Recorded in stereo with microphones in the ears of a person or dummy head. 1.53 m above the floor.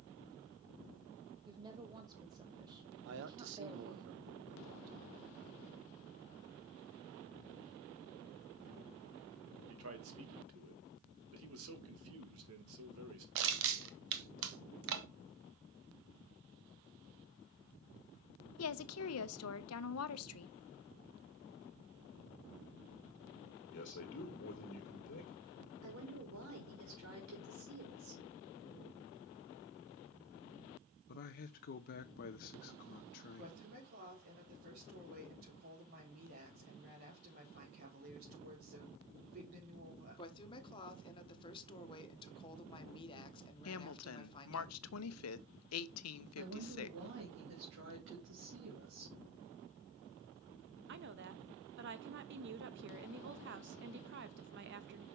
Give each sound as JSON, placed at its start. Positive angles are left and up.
{"t": 1.4, "sound": "a woman speaking", "side_deg": -15, "distance_m": 0.7}
{"t": 3.0, "sound": "a man speaking", "side_deg": -60, "distance_m": 0.6}
{"t": 9.7, "sound": "a man speaking", "side_deg": -80, "distance_m": 2.0}
{"t": 13.3, "sound": "crushing", "side_deg": -65, "distance_m": 1.2}
{"t": 18.6, "sound": "a woman speaking", "side_deg": 85, "distance_m": 0.7}
{"t": 23.7, "sound": "a man speaking", "side_deg": 55, "distance_m": 1.3}
{"t": 25.8, "sound": "a woman speaking", "side_deg": -85, "distance_m": 4.0}
{"t": 31.1, "sound": "a man speaking", "side_deg": 45, "distance_m": 0.6}
{"t": 33.4, "sound": "a woman speaking", "side_deg": -55, "distance_m": 4.0}
{"t": 40.2, "sound": "a woman speaking", "side_deg": 25, "distance_m": 1.5}
{"t": 43.6, "sound": "a woman speaking", "side_deg": 85, "distance_m": 0.7}
{"t": 46.4, "sound": "a woman speaking", "side_deg": -65, "distance_m": 3.0}
{"t": 50.9, "sound": "a woman speaking", "side_deg": -55, "distance_m": 0.8}